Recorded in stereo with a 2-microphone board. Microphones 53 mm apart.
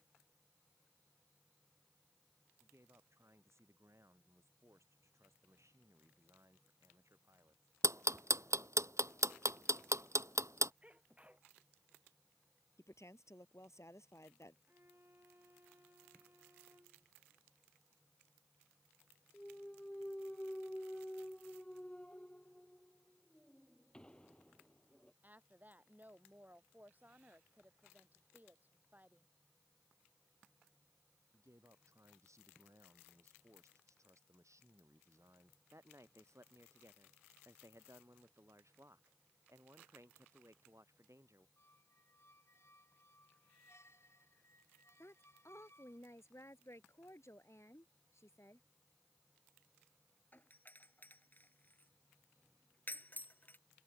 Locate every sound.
2.6 s a man speaking: 60° right (ahead or behind); by 7.7 s 70° right (ahead or behind)
7.8 s ticking: 75° right (ahead or behind)
10.8 s a sneeze: 25° right (ahead or behind)
12.8 s a woman speaking: 70° left (ahead or behind)
14.7 s a violin: 45° right (ahead or behind)
19.3 s a clunk: 15° left (ahead or behind)
25.2 s a woman speaking: 35° right (ahead or behind)
31.3 s a man speaking: 75° right (ahead or behind)
35.7 s a man speaking: 65° right (ahead or behind)
41.6 s a squeak: 55° left (ahead or behind)
45.0 s a woman speaking: 65° left (ahead or behind)
50.3 s a doorbell: 40° left (ahead or behind)